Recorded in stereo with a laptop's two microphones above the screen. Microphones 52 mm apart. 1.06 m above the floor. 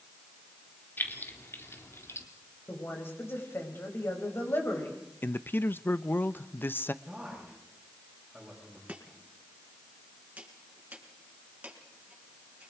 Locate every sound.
1.0 s keys jangling: 40° left (ahead or behind), 2 m; by 2.3 s 60° left (ahead or behind), 1.8 m
2.7 s a woman speaking: 45° left (ahead or behind), 6 m
5.2 s a man speaking: 40° left (ahead or behind), 0.8 m
7.0 s a man speaking: 10° right (ahead or behind), 6 m
8.9 s chopping: 25° right (ahead or behind), 4.5 m